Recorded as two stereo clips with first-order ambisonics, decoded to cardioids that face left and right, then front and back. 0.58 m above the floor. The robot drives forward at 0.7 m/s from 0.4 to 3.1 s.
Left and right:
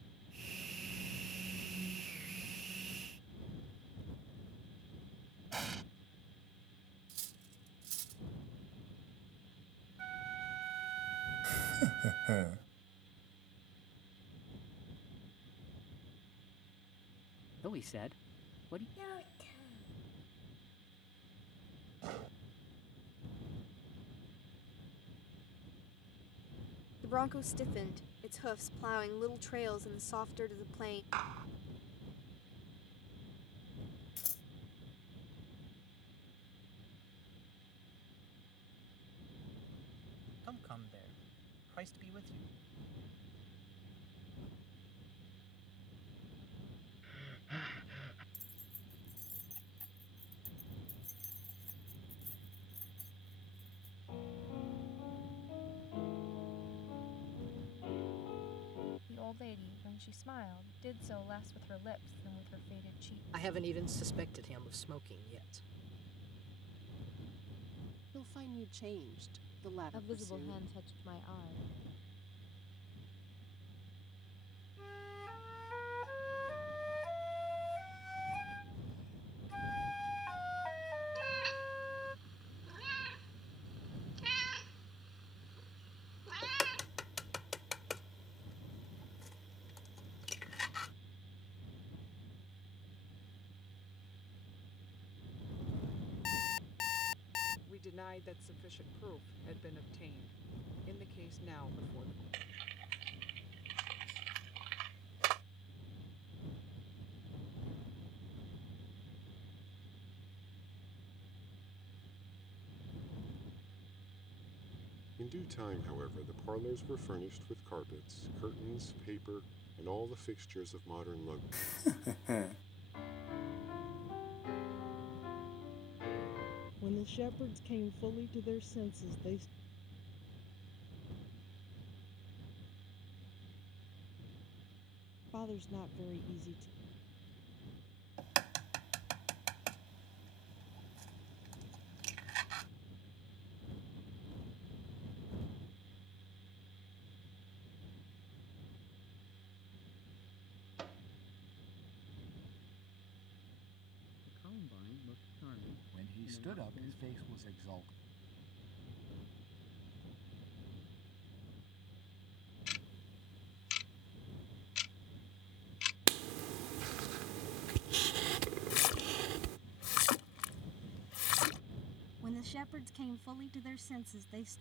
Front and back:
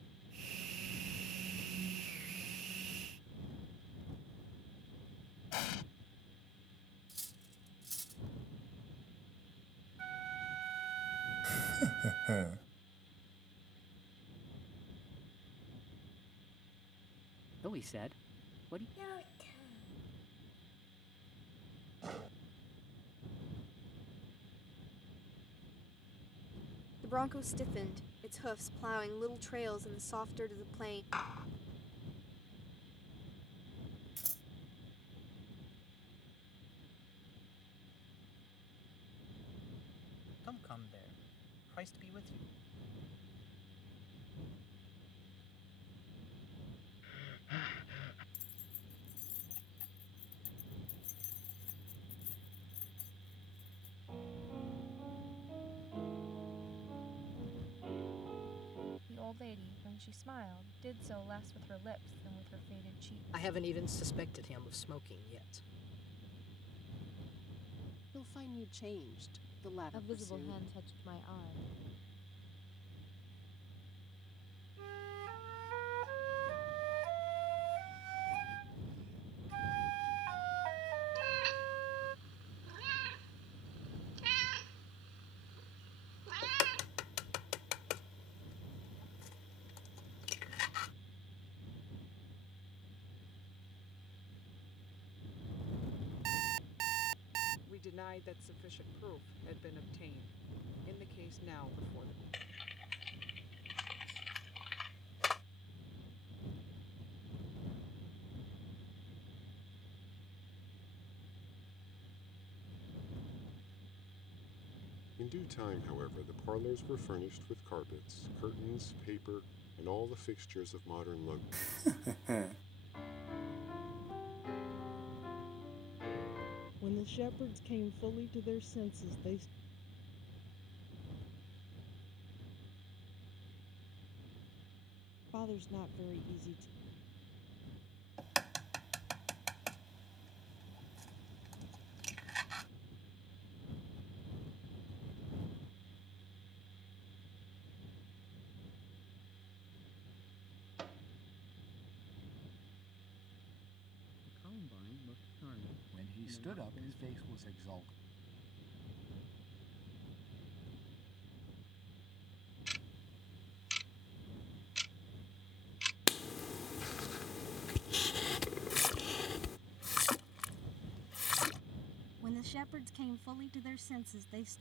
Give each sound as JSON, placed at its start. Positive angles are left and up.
{"t": 5.5, "sound": "an explosion", "azimuth_deg": -20}
{"t": 7.1, "sound": "cutlery clinking", "azimuth_deg": -95}
{"t": 10.0, "sound": "a flute", "azimuth_deg": -130}
{"t": 11.4, "sound": "laughter", "azimuth_deg": -105}
{"t": 17.6, "sound": "a man speaking", "azimuth_deg": 90}
{"t": 19.0, "sound": "a child speaking", "azimuth_deg": 45}
{"t": 22.0, "sound": "a whoosh", "azimuth_deg": -110}
{"t": 27.0, "sound": "a woman speaking", "azimuth_deg": 85}
{"t": 31.1, "sound": "a gunshot", "azimuth_deg": -75}
{"t": 34.2, "sound": "scissors", "azimuth_deg": 105}
{"t": 40.4, "sound": "a man speaking", "azimuth_deg": -50}
{"t": 47.0, "sound": "breathing", "azimuth_deg": -5}
{"t": 48.3, "sound": "keys jangling", "azimuth_deg": 0}
{"t": 54.1, "sound": "a piano", "azimuth_deg": 110}
{"t": 59.1, "sound": "a woman speaking", "azimuth_deg": 115}
{"t": 63.3, "sound": "a man speaking", "azimuth_deg": -45}
{"t": 68.1, "sound": "a woman speaking", "azimuth_deg": -65}
{"t": 69.9, "sound": "a woman speaking", "azimuth_deg": 40}
{"t": 74.8, "sound": "a flute", "azimuth_deg": 180}
{"t": 81.2, "sound": "a cat meowing", "azimuth_deg": -165}
{"t": 86.4, "sound": "a crack", "azimuth_deg": 15}
{"t": 96.2, "sound": "an alarm clock", "azimuth_deg": 140}
{"t": 97.7, "sound": "a woman speaking", "azimuth_deg": 20}
{"t": 102.3, "sound": "typing on a keyboard", "azimuth_deg": -75}
{"t": 115.2, "sound": "a man speaking", "azimuth_deg": -15}
{"t": 121.5, "sound": "laughter", "azimuth_deg": 125}
{"t": 122.9, "sound": "a piano", "azimuth_deg": 70}
{"t": 126.8, "sound": "a woman speaking", "azimuth_deg": 45}
{"t": 135.3, "sound": "a woman speaking", "azimuth_deg": 15}
{"t": 138.2, "sound": "a crack", "azimuth_deg": -100}
{"t": 150.8, "sound": "a microwave", "azimuth_deg": -135}
{"t": 154.3, "sound": "a man speaking", "azimuth_deg": 80}
{"t": 155.9, "sound": "a man speaking", "azimuth_deg": -110}
{"t": 162.7, "sound": "ticking", "azimuth_deg": 95}
{"t": 166.1, "sound": "writing", "azimuth_deg": -70}
{"t": 168.7, "sound": "a splash", "azimuth_deg": 75}
{"t": 172.2, "sound": "a woman speaking", "azimuth_deg": -155}